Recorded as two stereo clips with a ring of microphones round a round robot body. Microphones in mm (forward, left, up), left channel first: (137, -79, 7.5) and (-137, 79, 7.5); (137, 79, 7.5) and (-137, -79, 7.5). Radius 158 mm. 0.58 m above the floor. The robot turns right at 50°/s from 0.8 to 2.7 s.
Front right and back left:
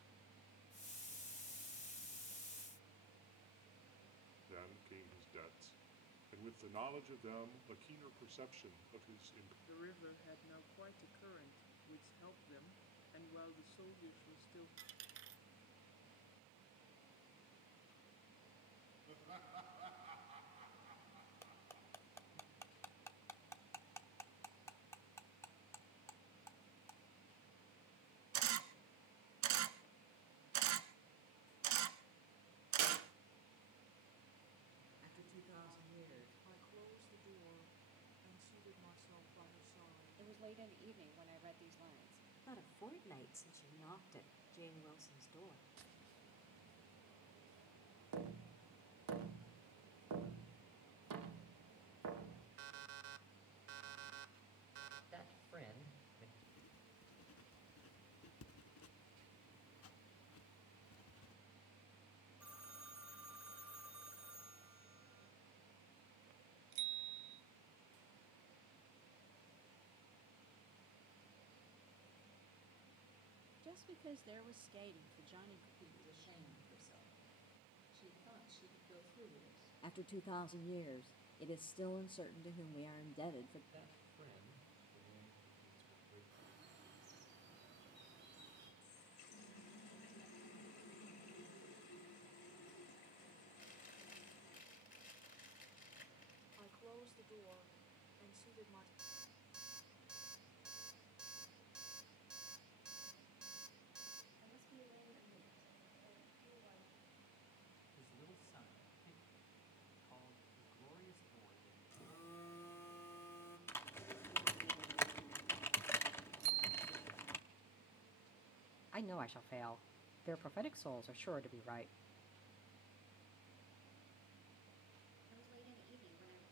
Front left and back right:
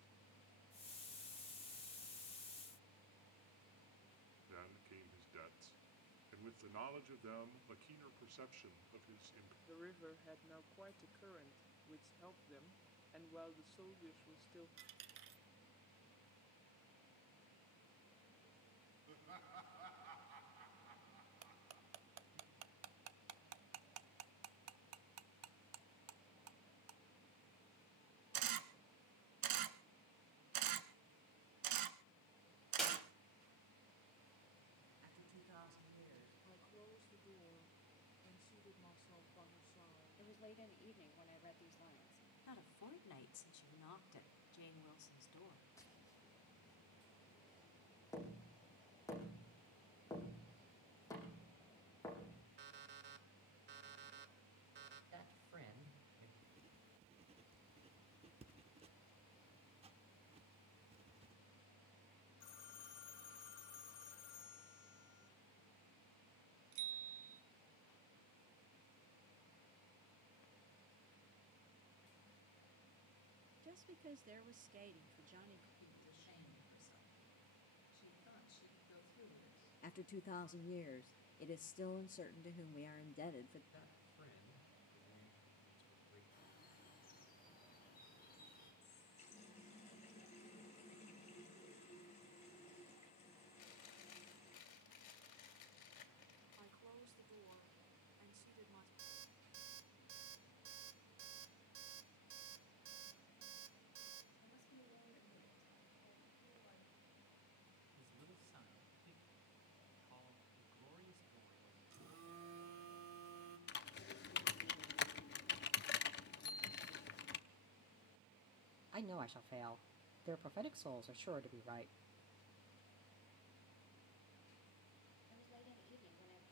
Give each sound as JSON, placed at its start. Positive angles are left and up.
{"t": 4.5, "sound": "a man speaking", "azimuth_deg": -145, "distance_m": 1.4}
{"t": 9.7, "sound": "a woman speaking", "azimuth_deg": -60, "distance_m": 0.9}
{"t": 14.8, "sound": "a dropped coin", "azimuth_deg": -165, "distance_m": 1.5}
{"t": 19.1, "sound": "laughter", "azimuth_deg": -145, "distance_m": 7.0}
{"t": 21.4, "sound": "cutlery clinking", "azimuth_deg": -110, "distance_m": 0.7}
{"t": 28.3, "sound": "a camera shutter", "azimuth_deg": -170, "distance_m": 1.3}
{"t": 32.8, "sound": "a clap", "azimuth_deg": 120, "distance_m": 10.0}
{"t": 35.0, "sound": "a woman speaking", "azimuth_deg": -145, "distance_m": 6.0}
{"t": 36.5, "sound": "a woman speaking", "azimuth_deg": 105, "distance_m": 2.0}
{"t": 40.2, "sound": "a woman speaking", "azimuth_deg": 90, "distance_m": 1.3}
{"t": 42.5, "sound": "a woman speaking", "azimuth_deg": 50, "distance_m": 1.6}
{"t": 45.8, "sound": "tapping", "azimuth_deg": 110, "distance_m": 7.0}
{"t": 52.6, "sound": "an alarm clock", "azimuth_deg": 150, "distance_m": 1.3}
{"t": 55.1, "sound": "a man speaking", "azimuth_deg": -125, "distance_m": 4.0}
{"t": 56.4, "sound": "writing", "azimuth_deg": -80, "distance_m": 0.6}
{"t": 62.4, "sound": "a phone ringing", "azimuth_deg": 65, "distance_m": 2.5}
{"t": 66.7, "sound": "a bicycle bell", "azimuth_deg": 170, "distance_m": 2.5}
{"t": 73.6, "sound": "a woman speaking", "azimuth_deg": -155, "distance_m": 0.8}
{"t": 75.8, "sound": "a woman speaking", "azimuth_deg": 75, "distance_m": 9.0}
{"t": 79.8, "sound": "a woman speaking", "azimuth_deg": 20, "distance_m": 0.6}
{"t": 83.7, "sound": "a man speaking", "azimuth_deg": 80, "distance_m": 3.5}
{"t": 86.3, "sound": "a bird", "azimuth_deg": 95, "distance_m": 7.0}
{"t": 88.8, "sound": "a running tap", "azimuth_deg": -40, "distance_m": 2.0}
{"t": 93.6, "sound": "chewing", "azimuth_deg": 35, "distance_m": 3.0}
{"t": 96.6, "sound": "a woman speaking", "azimuth_deg": -120, "distance_m": 2.0}
{"t": 99.0, "sound": "an alarm clock", "azimuth_deg": -120, "distance_m": 1.6}
{"t": 104.4, "sound": "a woman speaking", "azimuth_deg": 85, "distance_m": 5.5}
{"t": 108.0, "sound": "a man speaking", "azimuth_deg": -110, "distance_m": 4.0}
{"t": 111.9, "sound": "a phone buzzing", "azimuth_deg": -110, "distance_m": 3.5}
{"t": 113.7, "sound": "typing on a keyboard", "azimuth_deg": 45, "distance_m": 0.8}
{"t": 116.4, "sound": "a bicycle bell", "azimuth_deg": 105, "distance_m": 2.0}
{"t": 118.9, "sound": "a man speaking", "azimuth_deg": -105, "distance_m": 0.6}
{"t": 125.3, "sound": "a woman speaking", "azimuth_deg": 100, "distance_m": 7.0}